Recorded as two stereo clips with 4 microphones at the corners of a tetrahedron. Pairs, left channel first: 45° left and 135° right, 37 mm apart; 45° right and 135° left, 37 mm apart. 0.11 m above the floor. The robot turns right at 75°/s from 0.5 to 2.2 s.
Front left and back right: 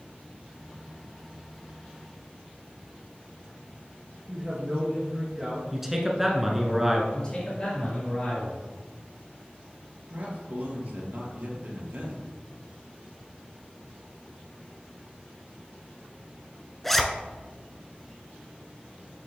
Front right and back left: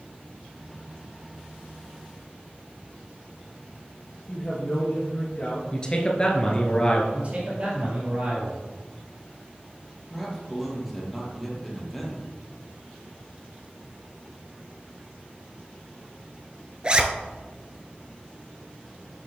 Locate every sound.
4.3 s a woman speaking: 75° right, 2.0 m
5.7 s a man speaking: 60° right, 1.2 m
7.1 s a man speaking: 100° left, 2.5 m
10.1 s a man speaking: 135° right, 2.5 m
16.8 s a zipper: 125° left, 0.6 m